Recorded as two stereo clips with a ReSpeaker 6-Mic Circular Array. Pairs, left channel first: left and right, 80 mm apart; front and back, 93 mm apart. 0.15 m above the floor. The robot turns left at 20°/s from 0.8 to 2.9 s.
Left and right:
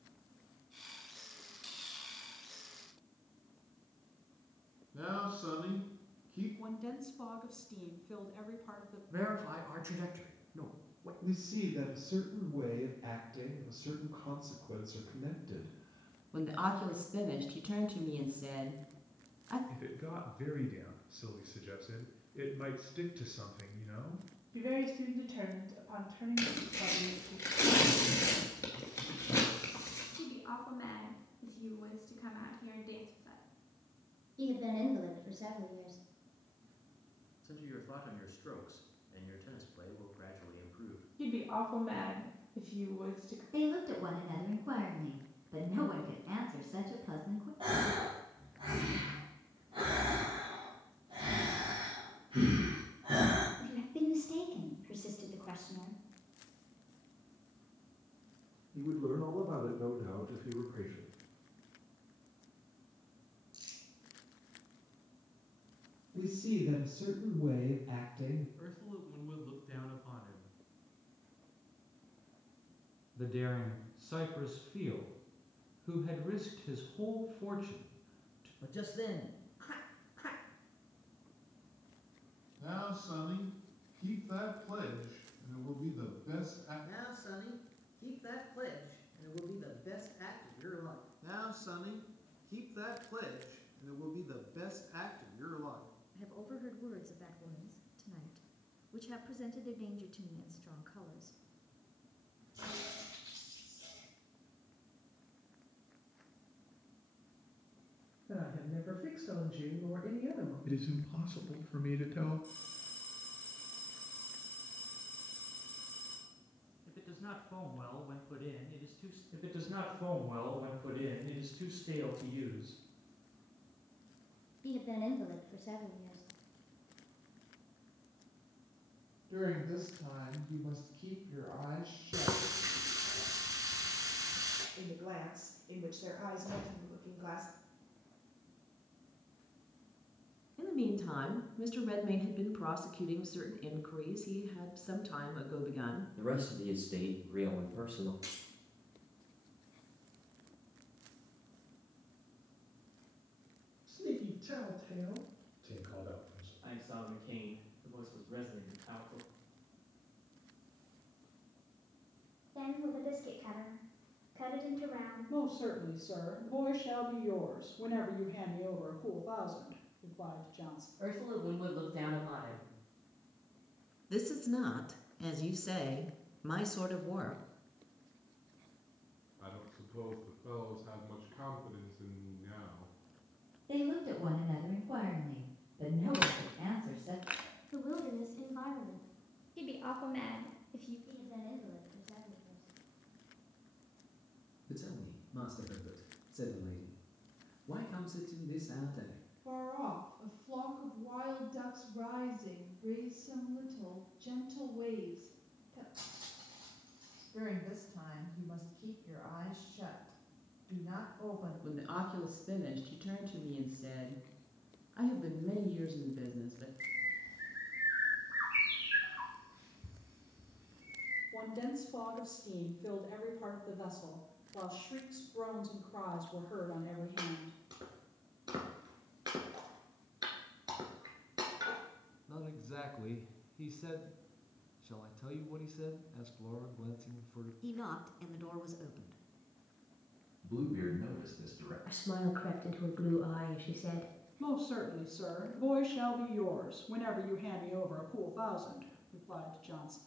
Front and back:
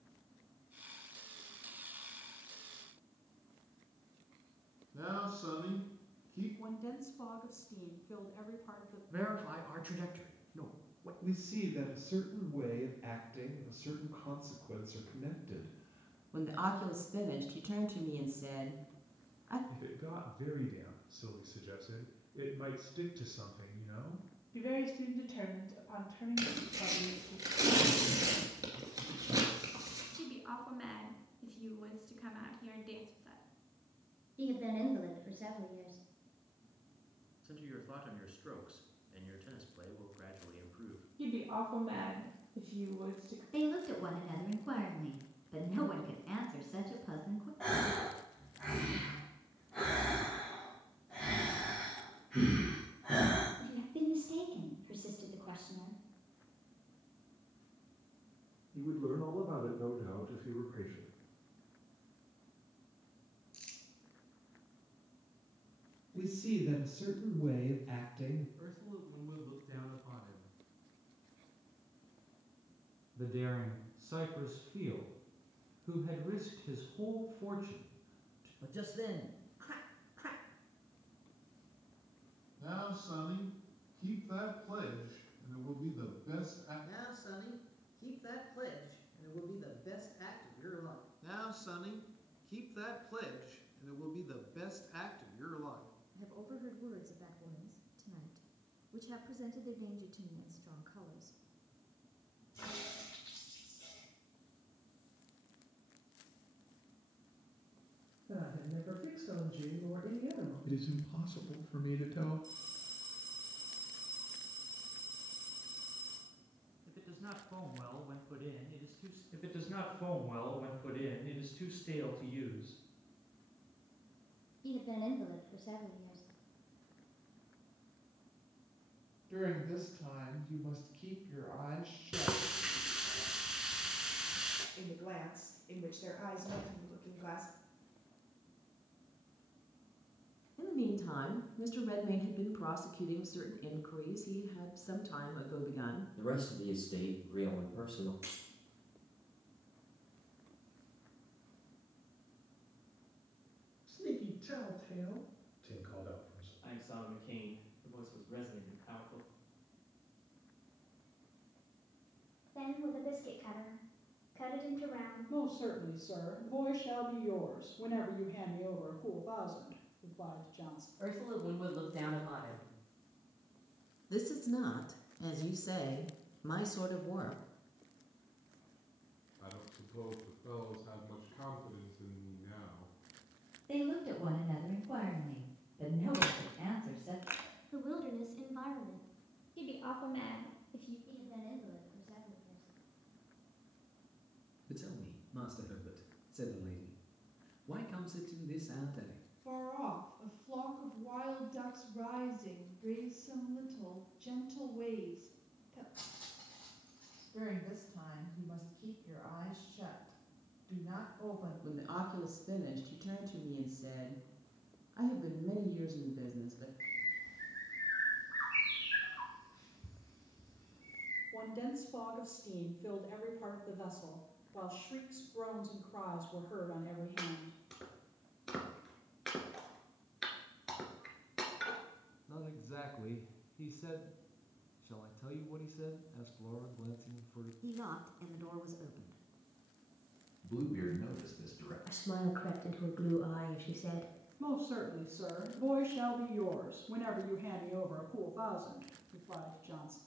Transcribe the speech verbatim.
Now, Sonny, keep... One dense fog of steam filled every part of the... Verify our trajectory. No, what? We see that a certain way of acting and a certain consequence are connected. When the Oculus finished, he turned to me and said, I... If it got very damp, Sylvie suggested, it might stick to something, you know? He very soon determined upon turning to the He'd be awful mad if you was to come out here and dance with us. He had been invalid for several years. Center your thought on your strokes, and your tennis play will gradually improve. He'd be awful mad if you was to... They looked at one another inquiringly, but no one could answer such a puzzling question. You have been mistaken, persisted the questioner. He would learn all about it, no doubt, if he were patient. We see that a certain way of acting... Ursula Winwood looked down upon him. The daring Cypress Field, who had risked his whole fortune to... But just then, crack, crack. Now, Sonny, keep that pledge, and it will be the best act... Now, Sonny, keep that pledge, and it will be the best act of your life. Now, Sonny, keep that pledge, and it will be the best act of your life. I have overheard words of that woman's tonight, which have presented their danger to me in strong colors. But I have never fixed on June or any other one. It is impossible for me to tell. If it does not foam well when put in, it is too. If it does not foam well when put in, it is too stale to use. He had been invalid for several years. During this time, you must keep your eyes shut. In the glance in which their eyes met in the looking glass. In the meantime, Mister Redmayne had been prosecuting certain inquiries he had some time ago begun. The rest of the estate, real and personal. Sneaky telltale, Tim called out. I saw McCain. The voice was resonant and powerful. Then with a biscuit cutter, cut it into round. Most certainly, sir. The boy shall be yours, whenever you hand me over a cool thousand, replied Johnson. Ursula Winwood looked down upon him. This is not, as you say, my sort of work. I don't suppose the fellows have much confidence in me now. They looked at one another inquiringly, but no one could answer such... The wilderness environment. He'd be awful mad if you... He had been invalid for several years. But tell me, Master Herbert, said the lady, why comes it in this our day? Far off, a flock of wild ducks rising raise some little gentle waves. During this time, you must keep your eyes shut. Do not open. When the Oculus finished, he turned to me and said, I have been many years in the business, but... One dense fog of steam filled every part of the vessel, while shrieks, groans, and cries were heard on every hand. Not exactly. He said... Shall I tell you what he said? Asked Laura, glancing furtive. He knocked, and the door was opened. Bluebeard noticed this direct. A smile crept into her blue eye as she said, Most certainly, sir. The boy shall be yours, whenever you hand me over a cool thousand, replied Johnson.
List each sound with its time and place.
4.9 s a man speaking: 150° right, 1.7 m
6.6 s a woman speaking: 15° left, 1.3 m
9.1 s a man speaking: 120° right, 1.8 m
11.2 s a man speaking: 115° right, 3.5 m
16.3 s a woman speaking: 145° right, 1.6 m
19.7 s a man speaking: 160° right, 1.9 m
24.5 s a woman speaking: 50° right, 2.5 m
26.4 s tearing paper: 140° left, 1.9 m
30.2 s a woman speaking: 95° left, 2 m
34.4 s a woman speaking: 110° right, 3 m
37.4 s a man speaking: 105° left, 1.9 m
41.2 s a woman speaking: 175° right, 4 m
43.5 s a woman speaking: 85° right, 1.9 m
47.6 s a gasp: 85° right, 5 m
53.6 s a woman speaking: 170° left, 3.5 m
58.7 s a man speaking: 110° right, 6 m
63.5 s crumpling: 80° right, 1.9 m
66.1 s a man speaking: 95° right, 5 m
68.6 s a man speaking: 165° left, 2 m
73.2 s a man speaking: straight behind, 1.5 m
78.6 s a man speaking: 135° left, 1.4 m
82.6 s a man speaking: 130° right, 5 m
86.8 s a man speaking: 40° left, 2 m
91.2 s a man speaking: 95° right, 1.4 m
96.2 s a woman speaking: 170° left, 1.3 m
102.5 s a crack: 60° right, 6.5 m
108.3 s a woman speaking: 170° right, 2 m
110.6 s a man speaking: 20° left, 2.0 m
112.4 s a bell: 160° left, 2 m
116.9 s a man speaking: 140° left, 1.4 m
119.3 s a man speaking: 75° right, 3 m
124.6 s a woman speaking: 35° left, 2.5 m
129.3 s a woman speaking: 95° right, 4 m
132.1 s frying: 100° right, 1.1 m
134.8 s a woman speaking: 65° right, 4 m
136.4 s a gunshot: 145° right, 3.5 m
140.6 s a woman speaking: 20° left, 1.5 m
146.2 s a man speaking: 25° right, 2.5 m
148.2 s keys jangling: 125° right, 1.9 m
153.9 s a man speaking: 80° right, 2.5 m
156.6 s a man speaking: 55° right, 4.5 m
162.6 s a woman speaking: 60° right, 5 m
165.3 s a woman speaking: 50° left, 2.5 m
171.0 s a man speaking: 100° right, 6 m
174.1 s a woman speaking: 5° left, 1.3 m
179.4 s a man speaking: 35° right, 1.7 m
183.7 s a woman speaking: 105° right, 3.5 m
186.1 s crushing: 145° right, 0.7 m
187.7 s a woman speaking: 95° left, 1.4 m
189.6 s a woman speaking: 5° left, 2.5 m
191.1 s a woman speaking: 130° right, 2 m
194.7 s a man speaking: 95° left, 1.9 m
199.4 s a woman speaking: 100° right, 3.5 m
205.9 s cutlery clinking: 75° right, 4.5 m
207.3 s a woman speaking: 130° right, 5 m
211.6 s a woman speaking: 155° right, 1.6 m
216.8 s a bird: 40° right, 2 m
221.3 s a woman speaking: 55° left, 2.5 m
227.2 s chopping: 90° right, 1.9 m
232.3 s a man speaking: 30° left, 1.2 m
237.6 s a woman speaking: straight behind, 1.2 m
240.4 s a man speaking: 50° right, 6 m
241.9 s a woman speaking: 40° left, 1.9 m
244.4 s a woman speaking: 175° left, 1.6 m